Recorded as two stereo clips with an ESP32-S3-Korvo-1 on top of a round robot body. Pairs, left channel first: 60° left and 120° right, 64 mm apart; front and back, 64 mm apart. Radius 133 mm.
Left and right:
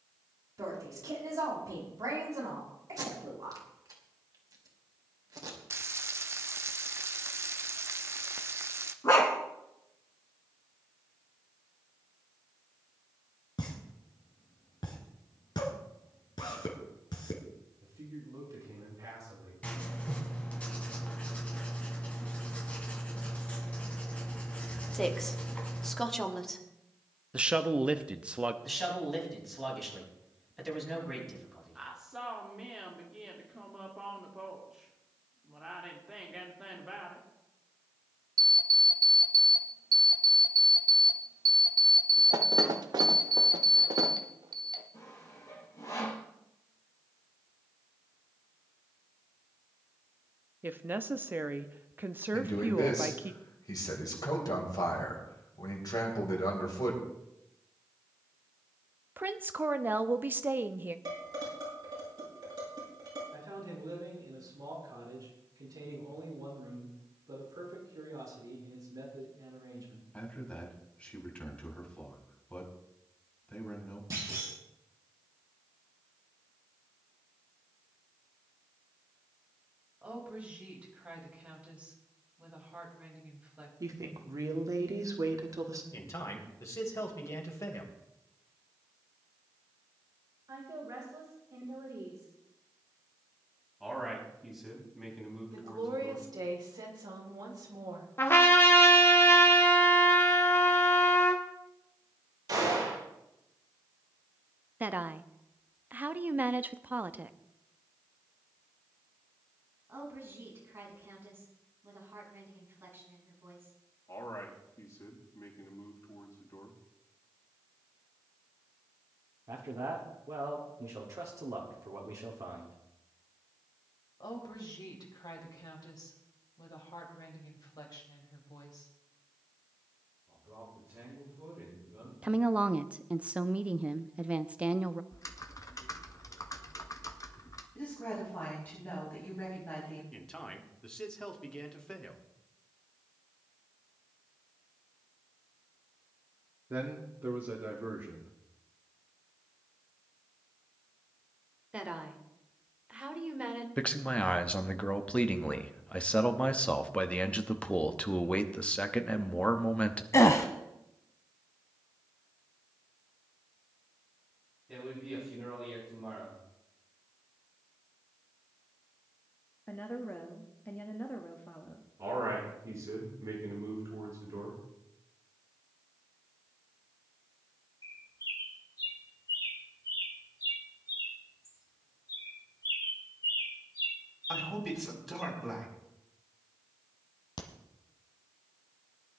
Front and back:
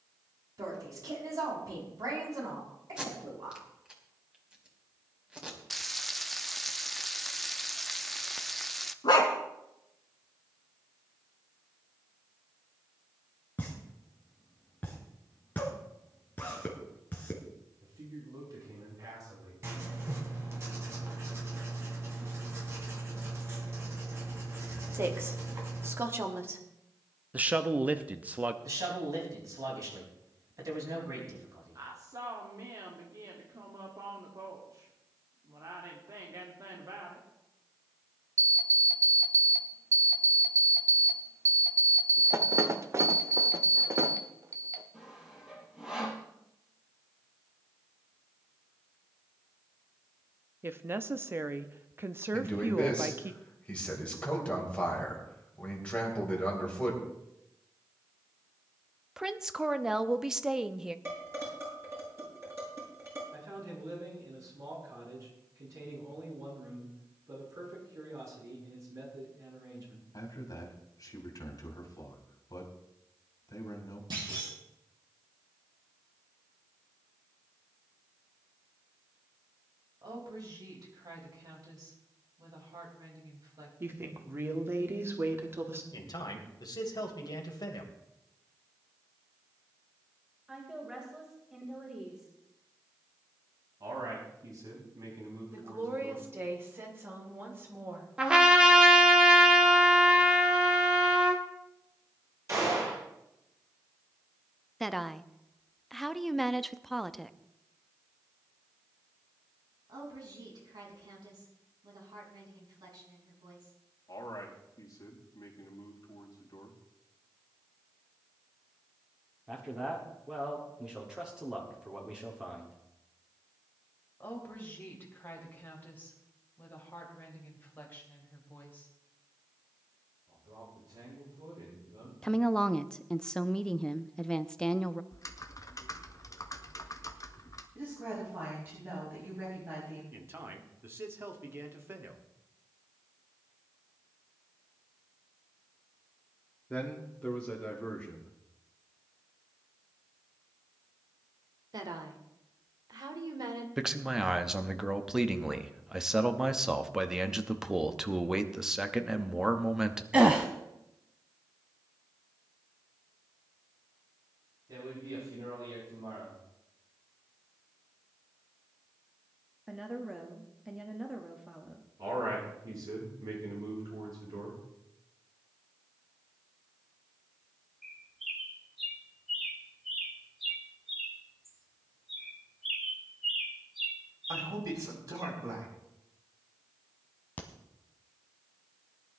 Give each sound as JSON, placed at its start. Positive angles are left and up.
{"t": 0.6, "sound": "a woman speaking", "azimuth_deg": -150, "distance_m": 6.5}
{"t": 3.0, "sound": "tape being pulled", "azimuth_deg": -105, "distance_m": 2.5}
{"t": 5.7, "sound": "frying", "azimuth_deg": -85, "distance_m": 0.9}
{"t": 9.0, "sound": "a dog barking", "azimuth_deg": 10, "distance_m": 2.0}
{"t": 13.6, "sound": "a pop", "azimuth_deg": 65, "distance_m": 2.0}
{"t": 17.8, "sound": "a man speaking", "azimuth_deg": -155, "distance_m": 5.5}
{"t": 19.6, "sound": "writing", "azimuth_deg": 130, "distance_m": 2.5}
{"t": 24.9, "sound": "a woman speaking", "azimuth_deg": 140, "distance_m": 1.7}
{"t": 27.3, "sound": "a man speaking", "azimuth_deg": -165, "distance_m": 0.8}
{"t": 28.6, "sound": "a man speaking", "azimuth_deg": 150, "distance_m": 5.0}
{"t": 31.8, "sound": "a woman speaking", "azimuth_deg": 155, "distance_m": 2.0}
{"t": 38.4, "sound": "an alarm clock", "azimuth_deg": -135, "distance_m": 0.8}
{"t": 44.9, "sound": "sawing", "azimuth_deg": 100, "distance_m": 3.0}
{"t": 50.6, "sound": "a woman speaking", "azimuth_deg": -155, "distance_m": 1.0}
{"t": 52.3, "sound": "a man speaking", "azimuth_deg": 70, "distance_m": 3.5}
{"t": 59.2, "sound": "a woman speaking", "azimuth_deg": -105, "distance_m": 0.9}
{"t": 61.0, "sound": "dishes clattering", "azimuth_deg": -130, "distance_m": 6.5}
{"t": 63.3, "sound": "a man speaking", "azimuth_deg": -145, "distance_m": 7.5}
{"t": 70.1, "sound": "a man speaking", "azimuth_deg": -10, "distance_m": 3.0}
{"t": 74.1, "sound": "a clunk", "azimuth_deg": -160, "distance_m": 4.0}
{"t": 80.0, "sound": "a woman speaking", "azimuth_deg": 170, "distance_m": 4.5}
{"t": 83.8, "sound": "a woman speaking", "azimuth_deg": -135, "distance_m": 1.6}
{"t": 85.9, "sound": "a man speaking", "azimuth_deg": 15, "distance_m": 2.5}
{"t": 90.5, "sound": "a woman speaking", "azimuth_deg": -100, "distance_m": 3.5}
{"t": 93.8, "sound": "a man speaking", "azimuth_deg": 150, "distance_m": 4.0}
{"t": 95.5, "sound": "a woman speaking", "azimuth_deg": -125, "distance_m": 3.5}
{"t": 98.2, "sound": "a trumpet", "azimuth_deg": 105, "distance_m": 1.7}
{"t": 102.5, "sound": "a gunshot", "azimuth_deg": -140, "distance_m": 9.0}
{"t": 104.8, "sound": "a woman speaking", "azimuth_deg": -85, "distance_m": 0.7}
{"t": 109.9, "sound": "a woman speaking", "azimuth_deg": -175, "distance_m": 5.0}
{"t": 114.1, "sound": "a man speaking", "azimuth_deg": 25, "distance_m": 4.0}
{"t": 119.5, "sound": "a man speaking", "azimuth_deg": -105, "distance_m": 1.9}
{"t": 124.2, "sound": "a woman speaking", "azimuth_deg": 60, "distance_m": 3.5}
{"t": 130.3, "sound": "a man speaking", "azimuth_deg": -170, "distance_m": 7.5}
{"t": 132.2, "sound": "a woman speaking", "azimuth_deg": -70, "distance_m": 0.7}
{"t": 135.1, "sound": "typing on a keyboard", "azimuth_deg": 30, "distance_m": 1.0}
{"t": 137.8, "sound": "a woman speaking", "azimuth_deg": 120, "distance_m": 4.5}
{"t": 140.1, "sound": "a man speaking", "azimuth_deg": 135, "distance_m": 1.8}
{"t": 146.7, "sound": "a man speaking", "azimuth_deg": -75, "distance_m": 1.8}
{"t": 151.7, "sound": "a woman speaking", "azimuth_deg": 165, "distance_m": 1.8}
{"t": 153.8, "sound": "a man speaking", "azimuth_deg": 110, "distance_m": 1.1}
{"t": 160.1, "sound": "a gasp", "azimuth_deg": 105, "distance_m": 0.7}
{"t": 164.7, "sound": "a man speaking", "azimuth_deg": 160, "distance_m": 6.0}
{"t": 169.7, "sound": "a woman speaking", "azimuth_deg": 105, "distance_m": 1.3}
{"t": 172.0, "sound": "a man speaking", "azimuth_deg": -160, "distance_m": 8.5}
{"t": 177.8, "sound": "a bird", "azimuth_deg": 90, "distance_m": 5.0}
{"t": 184.3, "sound": "a man speaking", "azimuth_deg": 150, "distance_m": 5.5}
{"t": 187.4, "sound": "a crack", "azimuth_deg": 70, "distance_m": 1.2}